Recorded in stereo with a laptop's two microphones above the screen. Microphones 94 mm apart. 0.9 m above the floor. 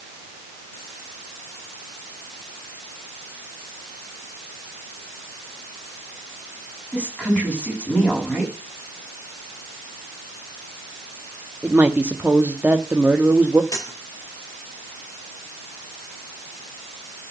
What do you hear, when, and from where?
6.9 s a woman speaking: 15° left (ahead or behind), 7 m
11.6 s a woman speaking: 20° right (ahead or behind), 1.3 m
13.7 s a dropped coin: 40° left (ahead or behind), 5.5 m